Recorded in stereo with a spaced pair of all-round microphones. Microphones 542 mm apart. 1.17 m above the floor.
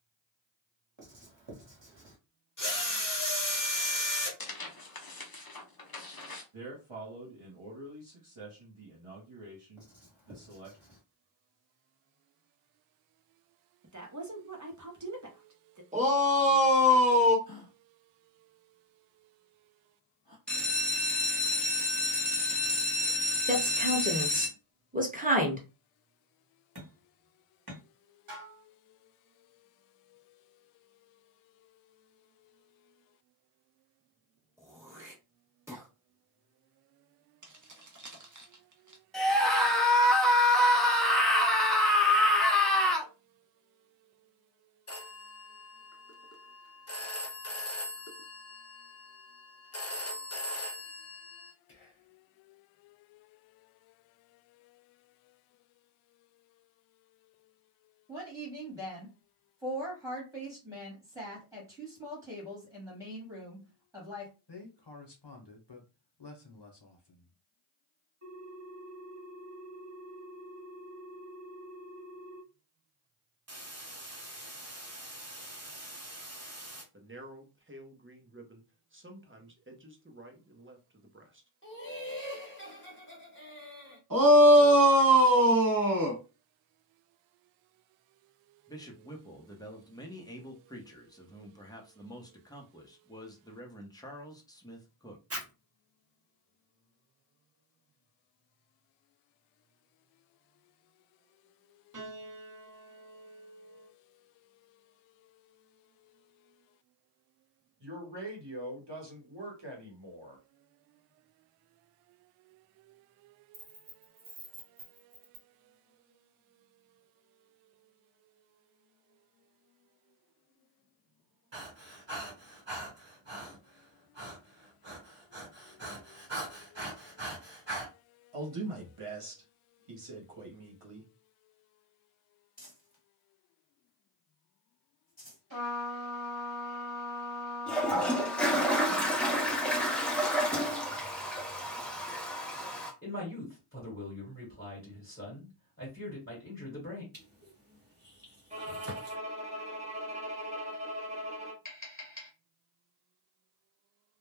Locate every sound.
1.0 s writing: 50° right (ahead or behind), 1.0 m
2.6 s a drill: 35° left (ahead or behind), 0.9 m
4.4 s tearing paper: 40° left (ahead or behind), 0.6 m
6.5 s a man speaking: 70° right (ahead or behind), 1.0 m
9.8 s writing: 5° right (ahead or behind), 1.3 m
13.8 s a woman speaking: 35° right (ahead or behind), 0.7 m
15.9 s a shout: 15° right (ahead or behind), 1.0 m
17.5 s a gasp: 40° left (ahead or behind), 1.1 m
20.5 s a bell: centre (ahead or behind), 0.6 m
23.5 s a woman speaking: 15° right (ahead or behind), 0.6 m
26.8 s hammering: 45° right (ahead or behind), 1.0 m
28.3 s dishes clattering: 65° right (ahead or behind), 0.9 m
34.6 s throat clearing: 5° right (ahead or behind), 1.0 m
37.4 s keys jangling: 35° right (ahead or behind), 0.5 m
39.1 s a scream: centre (ahead or behind), 0.6 m
44.9 s a phone ringing: 30° left (ahead or behind), 0.6 m
51.7 s whispering: 60° left (ahead or behind), 1.0 m
58.1 s a woman speaking: centre (ahead or behind), 1.2 m
64.5 s a man speaking: 50° left (ahead or behind), 0.9 m
68.2 s a ringtone: 30° right (ahead or behind), 1.3 m
73.5 s a hiss: 30° right (ahead or behind), 0.7 m
76.9 s a man speaking: 25° right (ahead or behind), 0.6 m
81.6 s laughter: 20° left (ahead or behind), 1.2 m
84.1 s a shout: 35° right (ahead or behind), 1.1 m
88.7 s a man speaking: 10° left (ahead or behind), 0.6 m
95.3 s a zipper: 25° right (ahead or behind), 0.6 m
101.9 s a piano: 35° right (ahead or behind), 0.9 m
107.8 s a man speaking: 50° right (ahead or behind), 1.1 m
113.5 s keys jangling: 65° right (ahead or behind), 0.7 m
121.5 s breathing: 50° right (ahead or behind), 1.4 m
128.3 s a man speaking: 70° right (ahead or behind), 1.0 m
132.6 s crumpling: 15° left (ahead or behind), 1.3 m
135.5 s a trumpet: 45° right (ahead or behind), 1.3 m
137.7 s a toilet flushing: centre (ahead or behind), 0.6 m
143.0 s a man speaking: 20° left (ahead or behind), 1.3 m
147.1 s crushing: 50° right (ahead or behind), 1.4 m
148.5 s a violin: 15° right (ahead or behind), 0.5 m
151.7 s tapping: 15° left (ahead or behind), 1.6 m